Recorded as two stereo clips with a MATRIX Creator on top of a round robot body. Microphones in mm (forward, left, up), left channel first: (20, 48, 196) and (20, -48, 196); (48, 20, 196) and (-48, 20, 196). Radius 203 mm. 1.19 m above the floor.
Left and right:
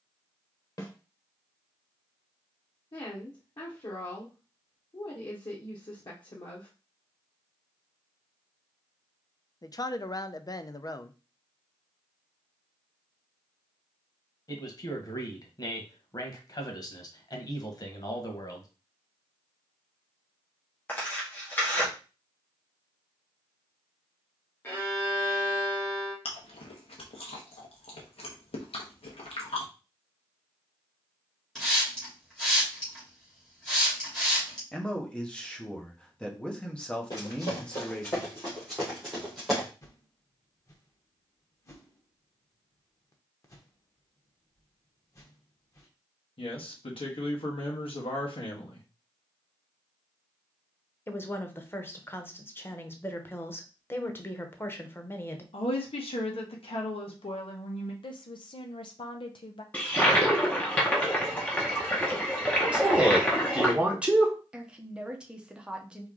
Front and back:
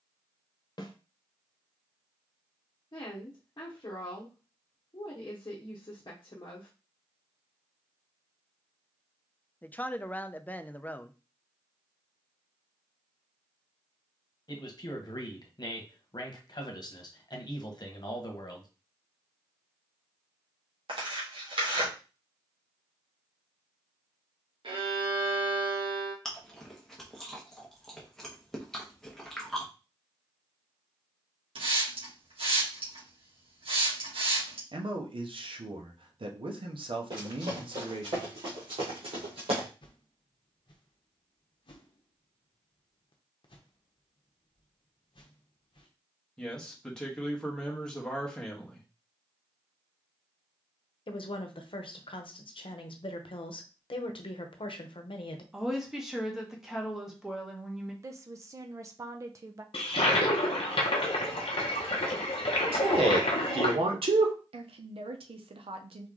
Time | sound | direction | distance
0.8 | a snare drum | 40° left | 1.2 m
2.9 | a woman speaking | 45° left | 1.0 m
9.6 | a man speaking | 65° left | 0.7 m
14.5 | a man speaking | 40° left | 1.3 m
20.9 | tearing paper | 160° left | 2 m
24.6 | a violin | 155° left | 1.6 m
26.2 | chewing | 85° left | 1.1 m
31.6 | a hiss | 175° left | 3 m
34.7 | a man speaking | 170° left | 1.2 m
37.1 | running footsteps | 140° left | 2.0 m
39.8 | a whoosh | 30° left | 0.8 m
46.4 | a man speaking | 80° left | 1.3 m
51.1 | a woman speaking | 25° left | 0.9 m
55.5 | a woman speaking | 95° left | 1.3 m
58.0 | a woman speaking | 125° left | 0.5 m
59.7 | a toilet flushing | 15° left | 0.5 m
62.7 | a man speaking | 170° right | 1.2 m
64.5 | a woman speaking | 170° right | 0.9 m